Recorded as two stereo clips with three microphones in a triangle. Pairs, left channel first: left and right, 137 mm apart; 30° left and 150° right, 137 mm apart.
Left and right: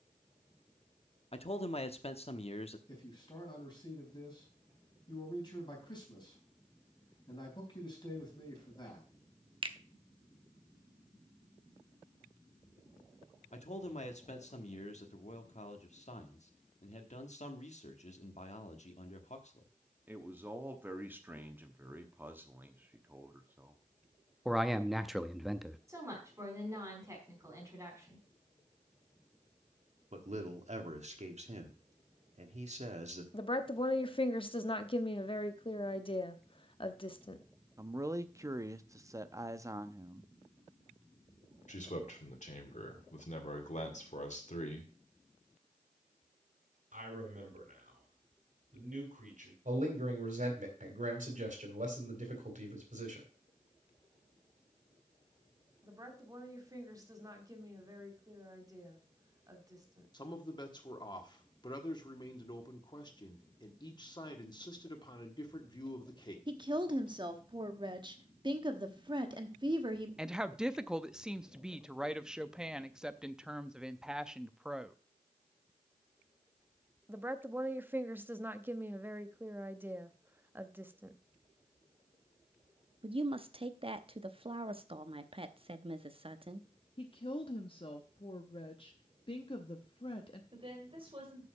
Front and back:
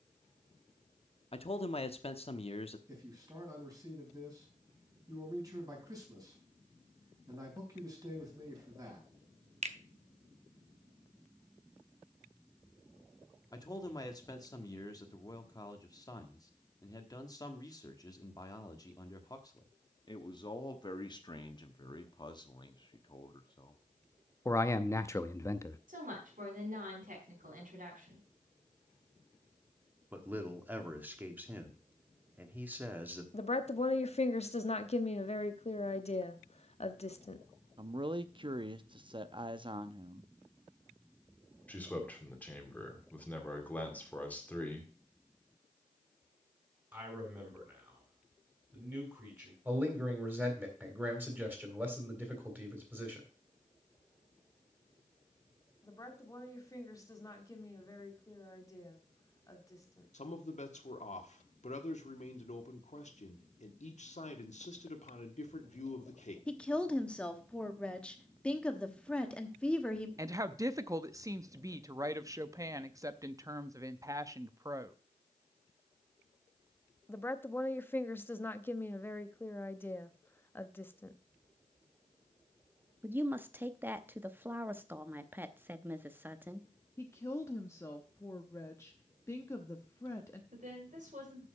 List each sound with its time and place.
1.3 s a man speaking: 60° left, 0.9 m
2.9 s a man speaking: 145° left, 4 m
9.6 s a finger snap: 135° right, 0.7 m
13.5 s a man speaking: 85° left, 1.3 m
20.1 s a man speaking: 20° right, 0.9 m
24.4 s a man speaking: 5° right, 0.6 m
25.9 s a woman speaking: 160° right, 4.5 m
30.1 s a man speaking: 75° right, 1.5 m
33.3 s a woman speaking: 50° left, 0.8 m
37.8 s a man speaking: 140° right, 0.6 m
41.7 s a man speaking: 110° left, 2 m
46.9 s a man speaking: 80° right, 4 m
49.6 s a man speaking: 75° right, 3 m
55.8 s a woman speaking: 30° right, 2 m
60.1 s a man speaking: 40° left, 1.4 m
66.5 s a woman speaking: 50° right, 1.1 m
70.2 s a woman speaking: 165° right, 0.5 m
77.1 s a woman speaking: 30° right, 0.6 m
83.0 s a woman speaking: 80° right, 0.7 m
87.0 s a woman speaking: 90° left, 0.8 m
90.5 s a woman speaking: 135° right, 3.5 m